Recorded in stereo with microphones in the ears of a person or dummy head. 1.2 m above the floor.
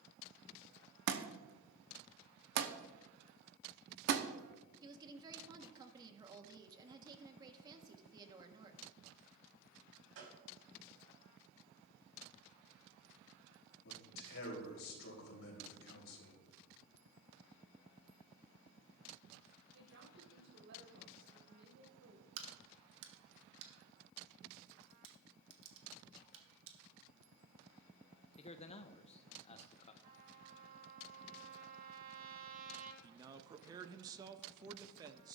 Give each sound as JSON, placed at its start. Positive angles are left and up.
{"t": 1.1, "sound": "a thud", "side_deg": -60, "distance_m": 0.9}
{"t": 4.8, "sound": "a woman speaking", "side_deg": -25, "distance_m": 1.3}
{"t": 10.2, "sound": "a gunshot", "side_deg": -75, "distance_m": 3.0}
{"t": 13.8, "sound": "a man speaking", "side_deg": 75, "distance_m": 3.5}
{"t": 19.7, "sound": "a woman speaking", "side_deg": -80, "distance_m": 5.0}
{"t": 22.4, "sound": "a crack", "side_deg": -80, "distance_m": 1.7}
{"t": 28.4, "sound": "a man speaking", "side_deg": 35, "distance_m": 0.7}
{"t": 30.0, "sound": "a trumpet", "side_deg": -45, "distance_m": 1.5}
{"t": 33.0, "sound": "a man speaking", "side_deg": -20, "distance_m": 0.5}